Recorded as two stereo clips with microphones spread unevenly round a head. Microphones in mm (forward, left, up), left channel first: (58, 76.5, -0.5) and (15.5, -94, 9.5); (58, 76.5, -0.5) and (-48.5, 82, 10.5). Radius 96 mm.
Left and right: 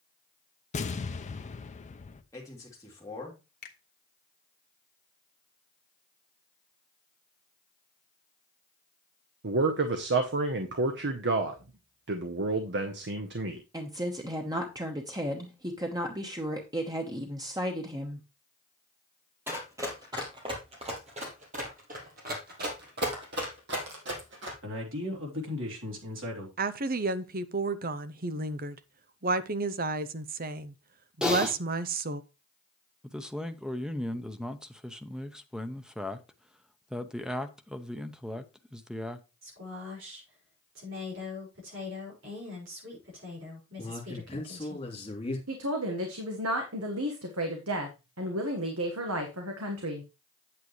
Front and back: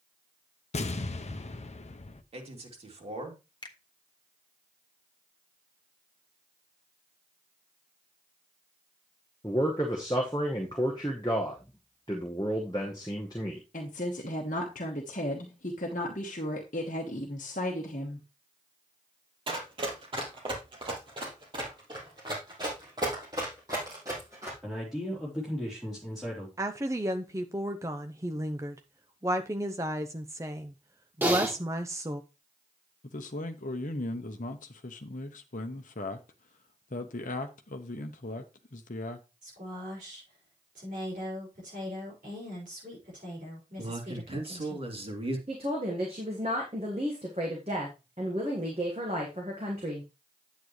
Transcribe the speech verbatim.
eighteen sixty-four. The work of a suffering and tortured God did the world then seem to meet. And since it had not turned its head, he could not be sure it had even sighted him. An idea of the conditions inside a... After the young people were gone, he lingered, wiping his eyes and saying, "Bless my soul." But this link or union does not sufficiently explain the fact that the act of the intellect is the act... Squash, tomato, potato, and sweet potato, Missus Peter Pencil as the reason. He told him that she was not in the least afraid of death, and willingly gave her life for her country.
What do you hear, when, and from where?
0.7 s an explosion: 20° left, 0.8 m
2.3 s a man speaking: 155° left, 3 m
3.6 s a finger snap: 45° left, 1.5 m
9.4 s a man speaking: 75° right, 0.9 m
13.7 s a woman speaking: 35° right, 1.0 m
19.5 s running footsteps: 175° right, 2.5 m; by 24.5 s 115° right, 3.5 m
24.6 s a man speaking: 95° right, 3.5 m
26.6 s a woman speaking: 125° right, 0.6 m
31.2 s typing on a keyboard: 175° right, 1.3 m
33.0 s a man speaking: 20° right, 0.8 m
39.4 s a woman speaking: 140° right, 5.5 m
43.8 s a man speaking: 145° left, 3 m
45.5 s a woman speaking: 120° right, 1.4 m